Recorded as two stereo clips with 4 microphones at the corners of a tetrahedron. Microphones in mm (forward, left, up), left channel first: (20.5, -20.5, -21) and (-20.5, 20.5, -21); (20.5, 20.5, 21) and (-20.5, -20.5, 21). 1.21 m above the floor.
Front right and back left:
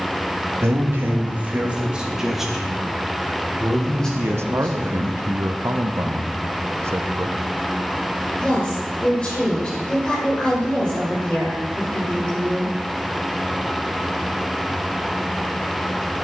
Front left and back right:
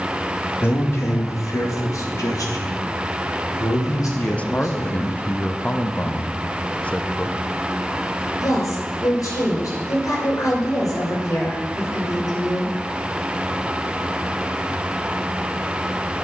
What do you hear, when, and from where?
0.6 s a man speaking: 95° left, 1.7 m; by 5.2 s 30° left, 4.5 m
4.2 s a man speaking: 105° left, 0.8 m
8.4 s a woman speaking: 25° left, 5.5 m